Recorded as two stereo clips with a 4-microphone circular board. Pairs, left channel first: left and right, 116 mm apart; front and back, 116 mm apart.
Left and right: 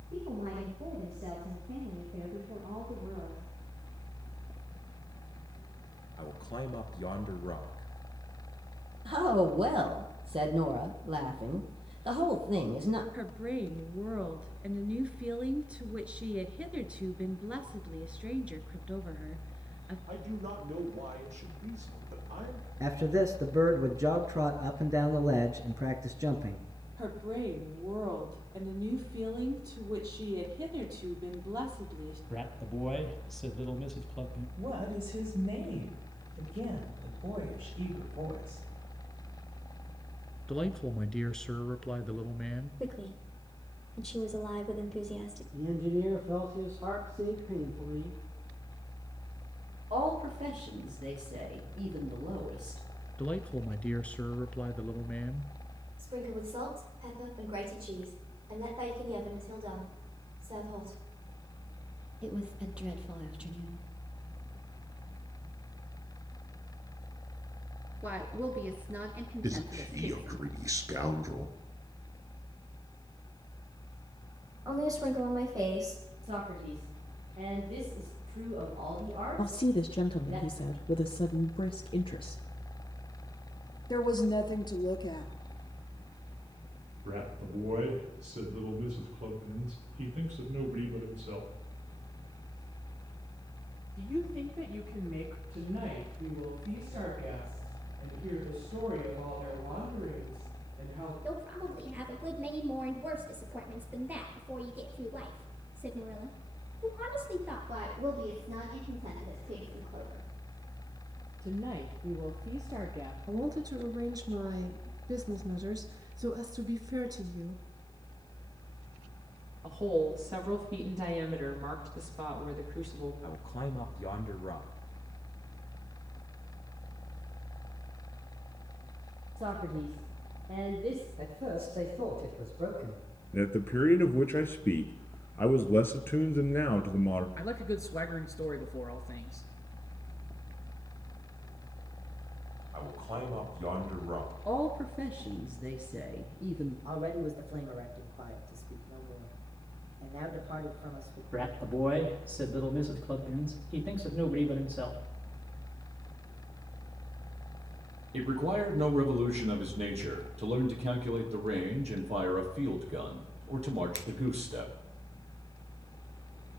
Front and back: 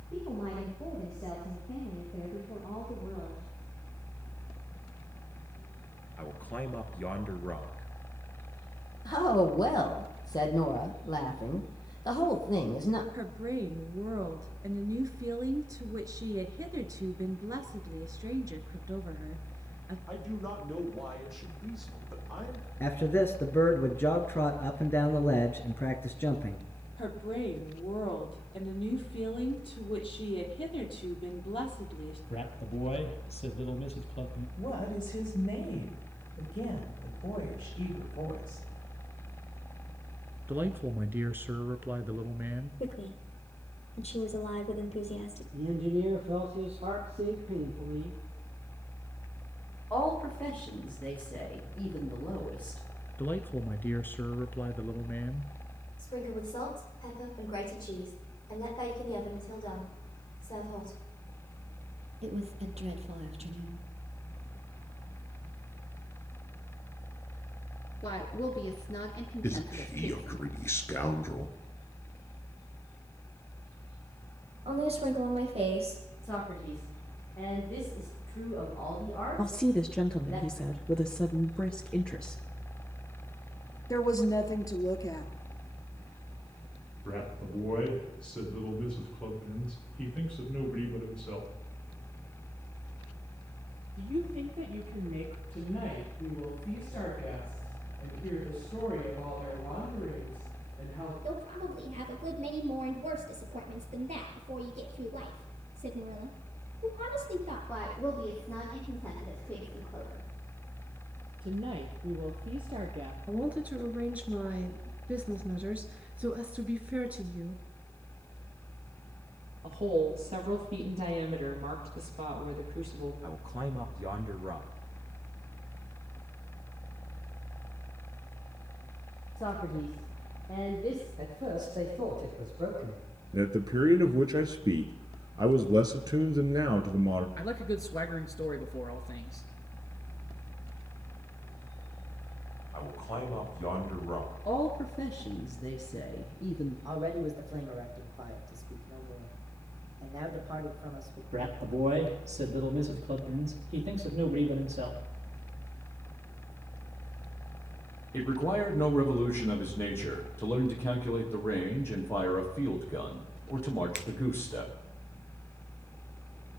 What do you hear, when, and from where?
0.1 s a woman speaking: 60° right, 6 m
6.2 s a man speaking: 70° left, 1.6 m
9.1 s a woman speaking: 55° right, 3.5 m
13.1 s a woman speaking: 160° right, 1.5 m
20.1 s a man speaking: 90° right, 4.5 m
22.8 s a man speaking: 55° right, 1.5 m
27.0 s a woman speaking: 35° right, 3.5 m
32.3 s a man speaking: 5° left, 2.5 m
34.6 s a woman speaking: 45° right, 7 m
40.5 s a man speaking: 165° left, 1.1 m
42.8 s a woman speaking: 5° right, 2.5 m
45.5 s a man speaking: 155° right, 3 m
49.9 s a woman speaking: 75° right, 7 m
53.2 s a man speaking: 35° left, 1.1 m
56.0 s a woman speaking: 50° right, 7 m
62.2 s a woman speaking: 170° right, 3.5 m
68.0 s a woman speaking: 25° right, 1.6 m
69.4 s a man speaking: 50° right, 1.8 m
74.7 s a woman speaking: 150° right, 5 m
76.2 s a man speaking: 65° right, 7.5 m
79.4 s a woman speaking: 80° left, 1.5 m
83.9 s a woman speaking: 50° left, 1.9 m
87.0 s a man speaking: 80° right, 9 m
94.0 s a woman speaking: 145° right, 6.5 m
95.5 s a woman speaking: 70° right, 8.5 m
101.2 s a woman speaking: 165° right, 7.5 m
107.7 s a woman speaking: 75° right, 5 m
111.4 s a woman speaking: 145° right, 1.9 m
113.3 s a woman speaking: 110° right, 1.6 m
119.6 s a woman speaking: 145° right, 8 m
123.2 s a man speaking: 135° left, 1.7 m
129.4 s a man speaking: 55° right, 3 m
131.2 s a man speaking: 125° right, 6.5 m
133.3 s a man speaking: 150° left, 1.4 m
137.4 s a man speaking: 40° left, 1.8 m
142.7 s a man speaking: 45° right, 6.5 m
144.4 s a woman speaking: 20° right, 1.6 m
146.8 s a man speaking: 120° right, 4.5 m
151.3 s a man speaking: 165° right, 4.5 m
158.1 s a man speaking: 70° right, 4.5 m
163.9 s a finger snap: 105° left, 1.2 m